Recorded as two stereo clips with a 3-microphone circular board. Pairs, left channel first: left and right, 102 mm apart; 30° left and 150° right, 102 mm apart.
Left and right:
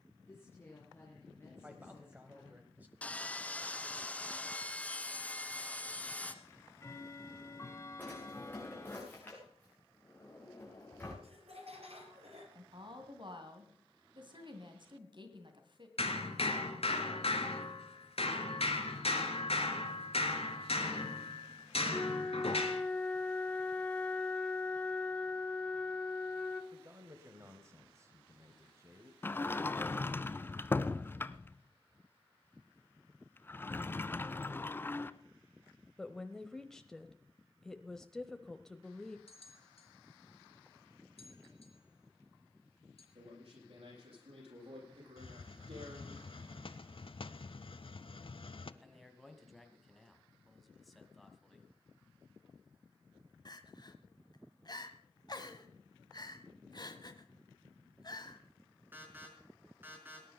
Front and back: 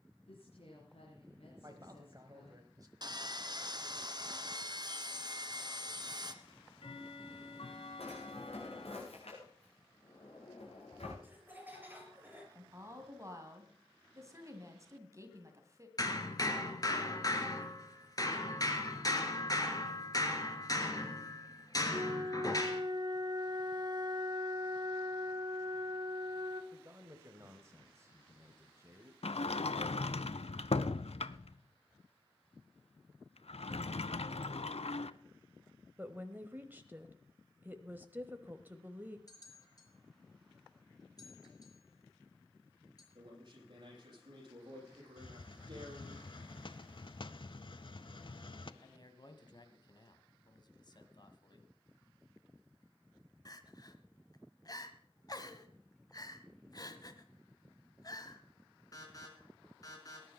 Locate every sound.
0.3 s a woman speaking: 25° left, 4 m
1.6 s a man speaking: 150° right, 1.3 m
3.0 s sawing: 165° left, 1.4 m
6.4 s ticking: 30° left, 1.8 m
8.0 s a drawer: 20° left, 6.5 m
11.2 s laughter: 80° right, 5 m
12.6 s a woman speaking: 100° right, 2 m
16.0 s hammering: 80° left, 2 m
21.9 s a flute: 170° left, 1.2 m
26.7 s a man speaking: 120° right, 1.3 m
29.2 s a sliding door: 25° left, 0.6 m
36.0 s a woman speaking: 170° left, 0.9 m
39.3 s a bell: 80° left, 5 m
43.1 s a man speaking: 105° right, 9.5 m
45.2 s a hiss: 65° left, 0.6 m
48.8 s a man speaking: straight ahead, 2 m
53.5 s crying: 65° left, 1.4 m
58.9 s an alarm: 20° right, 5 m